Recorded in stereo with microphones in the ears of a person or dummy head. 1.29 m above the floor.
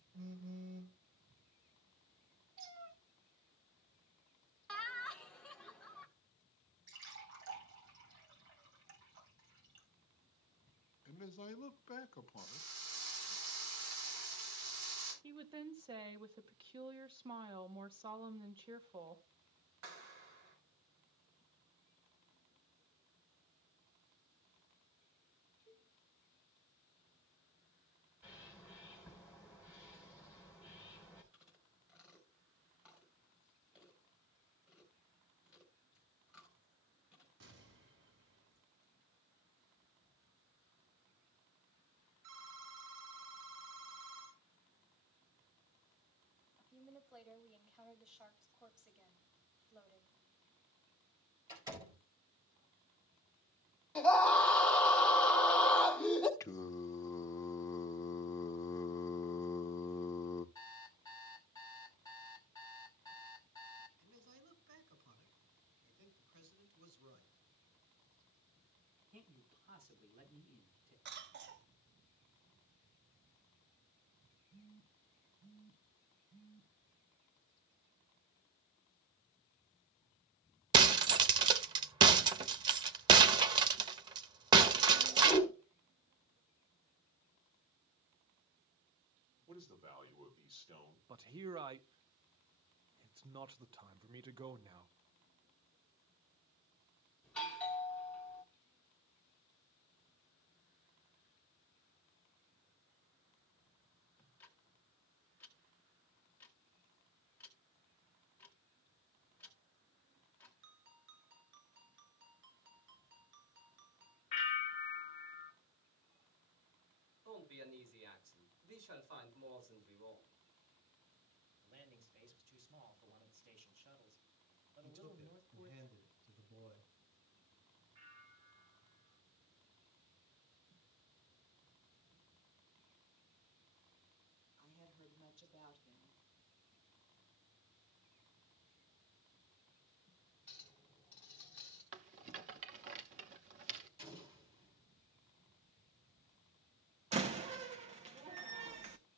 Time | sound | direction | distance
0.1 | a phone buzzing | 50° right (ahead or behind) | 1.8 m
2.6 | a cat meowing | 75° right (ahead or behind) | 1.6 m
4.7 | laughter | 5° left (ahead or behind) | 1.5 m
6.9 | a splash | 70° right (ahead or behind) | 4 m
11.1 | a man speaking | 40° left (ahead or behind) | 0.8 m
12.4 | a drill | 85° right | 8.5 m
15.2 | a woman speaking | 25° right (ahead or behind) | 1.0 m
19.8 | a clap | 65° right (ahead or behind) | 4.5 m
25.6 | a cowbell | 70° right (ahead or behind) | 8 m
28.2 | a bird | 5° right (ahead or behind) | 4 m
31.3 | chewing | 5° right (ahead or behind) | 4 m
37.4 | an explosion | 70° right (ahead or behind) | 4.5 m
42.2 | a phone ringing | 80° right | 5.5 m
46.6 | a woman speaking | centre (ahead or behind) | 2.5 m
51.5 | a door slam | 20° right (ahead or behind) | 4.5 m
54.0 | a scream | 10° left (ahead or behind) | 1.5 m
56.4 | singing | 20° left (ahead or behind) | 0.8 m
60.5 | an alarm clock | 20° left (ahead or behind) | 1.2 m
64.0 | a man speaking | 65° right (ahead or behind) | 3 m
69.1 | a man speaking | 45° right (ahead or behind) | 4 m
71.0 | a cough | 50° right (ahead or behind) | 0.6 m
74.5 | a phone buzzing | 25° right (ahead or behind) | 3.5 m
80.7 | breaking glass | 25° right (ahead or behind) | 0.8 m
85.2 | a whoosh | 15° left (ahead or behind) | 2 m
89.5 | a man speaking | 25° right (ahead or behind) | 2 m
91.1 | a man speaking | 20° right (ahead or behind) | 0.6 m
97.2 | a doorbell | 5° left (ahead or behind) | 1.9 m
104.2 | ticking | 15° left (ahead or behind) | 1.5 m
110.6 | a ringtone | 65° right (ahead or behind) | 3.5 m
114.3 | a bell | 30° left (ahead or behind) | 0.8 m
117.2 | a man speaking | 80° right | 5 m
121.6 | a man speaking | 45° right (ahead or behind) | 3 m
124.8 | a man speaking | 65° right (ahead or behind) | 2.5 m
128.0 | a bell | 25° right (ahead or behind) | 1.2 m
134.6 | a woman speaking | 35° right (ahead or behind) | 4.5 m
140.5 | a clink | 15° left (ahead or behind) | 2.5 m
141.9 | a rattle | 40° right (ahead or behind) | 1.0 m
144.0 | an explosion | 25° right (ahead or behind) | 2.5 m
147.1 | a door slam | 30° right (ahead or behind) | 0.7 m